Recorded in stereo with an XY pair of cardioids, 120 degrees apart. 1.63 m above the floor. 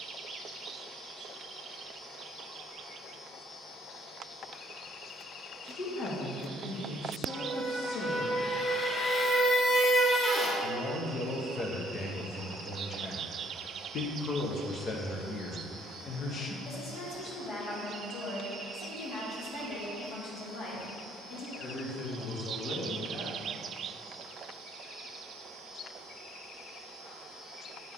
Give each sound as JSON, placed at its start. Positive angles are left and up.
{"t": 5.6, "sound": "a woman speaking", "azimuth_deg": 70, "distance_m": 1.9}
{"t": 7.3, "sound": "a squeak", "azimuth_deg": 30, "distance_m": 1.7}
{"t": 10.6, "sound": "a man speaking", "azimuth_deg": 50, "distance_m": 1.1}
{"t": 16.6, "sound": "a woman speaking", "azimuth_deg": 65, "distance_m": 2.5}
{"t": 21.6, "sound": "a man speaking", "azimuth_deg": 50, "distance_m": 2.0}